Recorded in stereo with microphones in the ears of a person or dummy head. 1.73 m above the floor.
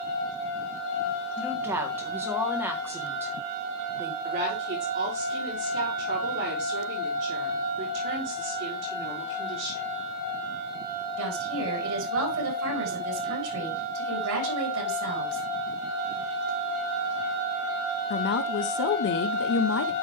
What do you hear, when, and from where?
1.4 s a woman speaking: 10° right (ahead or behind), 1.3 m
4.2 s a woman speaking: 45° right (ahead or behind), 5.5 m
11.2 s a woman speaking: 75° right (ahead or behind), 4 m
18.1 s a woman speaking: 50° left (ahead or behind), 0.7 m